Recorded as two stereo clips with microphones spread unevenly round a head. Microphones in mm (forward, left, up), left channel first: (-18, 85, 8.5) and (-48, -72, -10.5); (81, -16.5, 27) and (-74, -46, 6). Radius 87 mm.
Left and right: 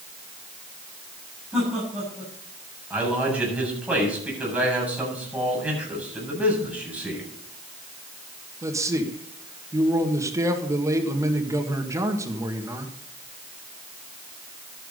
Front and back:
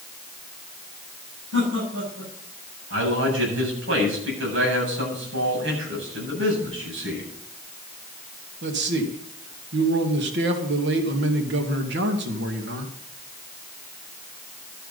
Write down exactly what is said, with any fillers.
I lodge in his place because I have some small interest in the business, you see. Let's see. You were on the staff of the late lamented Governor Johnson, were you not?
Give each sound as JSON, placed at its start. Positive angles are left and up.
{"t": 1.5, "sound": "laughter", "azimuth_deg": 170, "distance_m": 8.0}
{"t": 2.9, "sound": "a man speaking", "azimuth_deg": 175, "distance_m": 8.5}
{"t": 8.6, "sound": "a man speaking", "azimuth_deg": -170, "distance_m": 2.0}